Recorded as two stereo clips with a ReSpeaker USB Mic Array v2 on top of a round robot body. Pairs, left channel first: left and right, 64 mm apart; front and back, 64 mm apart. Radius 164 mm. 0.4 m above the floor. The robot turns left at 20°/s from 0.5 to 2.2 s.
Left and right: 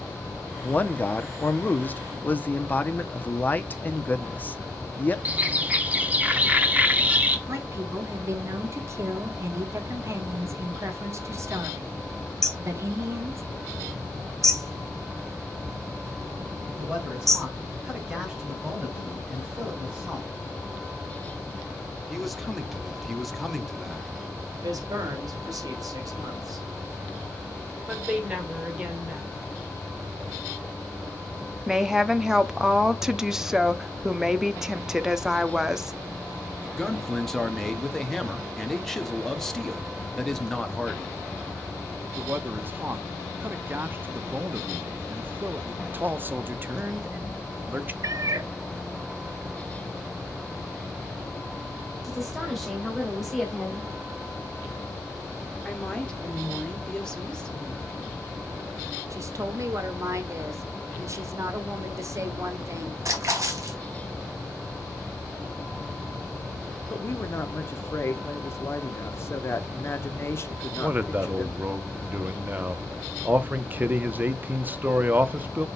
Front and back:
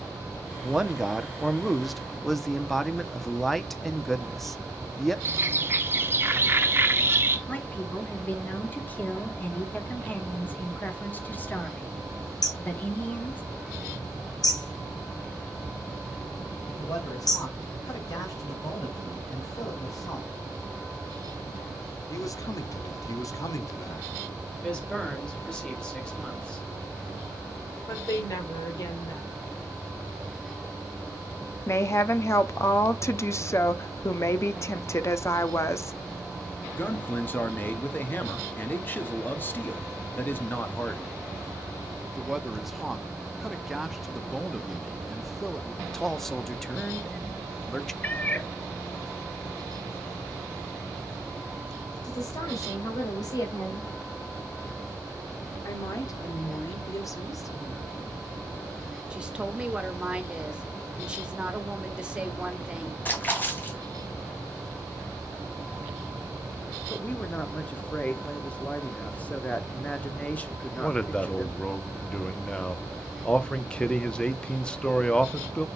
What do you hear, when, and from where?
0.6 s a man speaking: 115° left, 1.1 m; by 5.2 s 80° left, 1.1 m
5.2 s a bird: 145° right, 1.6 m
7.5 s a woman speaking: 60° right, 1.8 m
12.4 s hammering: 5° left, 2.0 m
16.7 s a man speaking: 15° right, 3.5 m
22.1 s a man speaking: straight ahead, 1.4 m
24.6 s a woman speaking: 75° right, 2.5 m
27.9 s a woman speaking: 15° right, 3 m
31.7 s a woman speaking: 10° right, 1.0 m
36.7 s a man speaking: 10° left, 1.3 m
42.0 s a man speaking: 95° right, 0.8 m
45.8 s a man speaking: 80° right, 0.8 m
48.0 s a cat meowing: 65° right, 0.6 m
52.0 s a woman speaking: straight ahead, 2 m
55.6 s a woman speaking: 15° left, 1.8 m
59.1 s a woman speaking: 110° right, 1.6 m
63.0 s a splash: 60° right, 2 m
66.9 s a woman speaking: 60° left, 1.1 m
70.8 s a man speaking: 60° right, 0.8 m